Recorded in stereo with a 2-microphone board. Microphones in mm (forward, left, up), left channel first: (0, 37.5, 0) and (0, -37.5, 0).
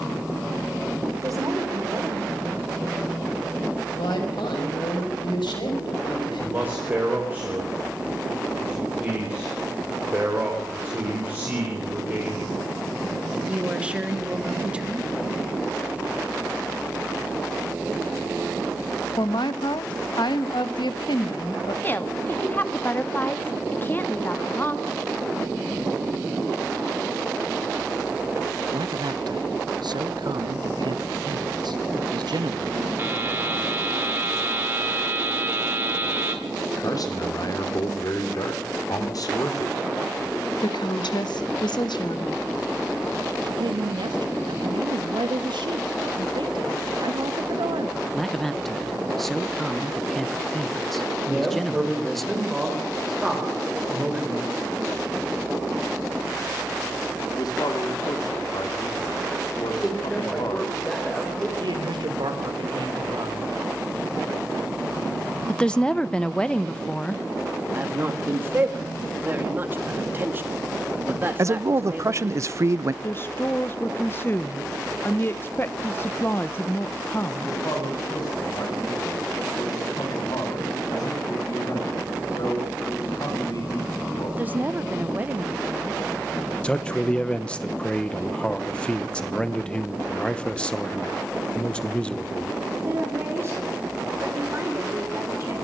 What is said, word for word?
Does that even work? Well, I'm fine. I'm in shape. You must bear up, sir. If you please, bear up until you see your danger. You are sure you will not betray? For my part, I am of the opinion. Still, if you have the butterflies, you can't leave out the moth. Not laughter, so common in infant parents, is generally. Carson and I are both very dark, almost worth it. The Countess is a gentleman. Will you never? I wonder why they were shipped, conflicted, and all the Fedora. Lack of appetite, so common in infant parents, is generally. Urban resident Bob, stop, emotionally. This probably is But there's never been a wedding before. I have not been favored very much with that attention. But that's As a rule, the Prussian is freed when the stores were consumed and the expected supplies had not come. There's never been a wedding before. Such were the events that preyed on the heart of Felix and rendered him, when I first saw him, the most miserable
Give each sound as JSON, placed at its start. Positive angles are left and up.
{"t": 1.1, "sound": "a woman speaking", "side_deg": -50, "distance_m": 4.5}
{"t": 3.9, "sound": "a woman speaking", "side_deg": 80, "distance_m": 5.5}
{"t": 6.4, "sound": "a man speaking", "side_deg": -25, "distance_m": 5.5}
{"t": 13.3, "sound": "a woman speaking", "side_deg": -15, "distance_m": 2.5}
{"t": 19.2, "sound": "a woman speaking", "side_deg": 85, "distance_m": 1.2}
{"t": 21.8, "sound": "a woman speaking", "side_deg": 25, "distance_m": 1.7}
{"t": 28.7, "sound": "a man speaking", "side_deg": -70, "distance_m": 1.0}
{"t": 33.0, "sound": "a buzzer", "side_deg": -30, "distance_m": 2.5}
{"t": 36.8, "sound": "a man speaking", "side_deg": 55, "distance_m": 3.0}
{"t": 40.6, "sound": "a woman speaking", "side_deg": 75, "distance_m": 1.4}
{"t": 43.4, "sound": "a woman speaking", "side_deg": -85, "distance_m": 1.4}
{"t": 48.1, "sound": "a man speaking", "side_deg": 5, "distance_m": 1.0}
{"t": 51.3, "sound": "a man speaking", "side_deg": -10, "distance_m": 5.0}
{"t": 57.3, "sound": "a man speaking", "side_deg": 60, "distance_m": 3.5}
{"t": 59.8, "sound": "a woman speaking", "side_deg": 10, "distance_m": 5.0}
{"t": 61.6, "sound": "a man speaking", "side_deg": -80, "distance_m": 4.0}
{"t": 65.5, "sound": "a woman speaking", "side_deg": 10, "distance_m": 0.8}
{"t": 67.7, "sound": "a man speaking", "side_deg": -30, "distance_m": 2.0}
{"t": 71.4, "sound": "a man speaking", "side_deg": -40, "distance_m": 0.6}
{"t": 73.0, "sound": "a woman speaking", "side_deg": 30, "distance_m": 0.8}
{"t": 77.4, "sound": "a man speaking", "side_deg": 55, "distance_m": 9.0}
{"t": 84.3, "sound": "a woman speaking", "side_deg": -25, "distance_m": 0.8}
{"t": 86.6, "sound": "a man speaking", "side_deg": 15, "distance_m": 1.1}
{"t": 92.8, "sound": "a woman speaking", "side_deg": -35, "distance_m": 3.0}